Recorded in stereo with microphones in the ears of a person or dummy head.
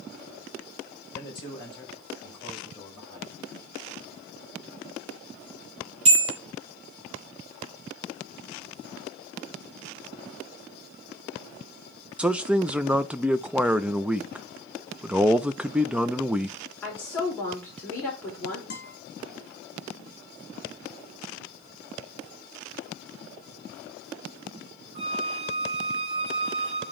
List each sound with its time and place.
1.1 s a man speaking: 20° left (ahead or behind), 6 m
6.0 s a bell: 40° right (ahead or behind), 2.5 m
12.2 s a man speaking: 10° right (ahead or behind), 0.5 m
16.8 s a woman speaking: 10° left (ahead or behind), 4 m
18.7 s a guitar: 55° left (ahead or behind), 2 m
24.9 s a flute: 30° right (ahead or behind), 1.7 m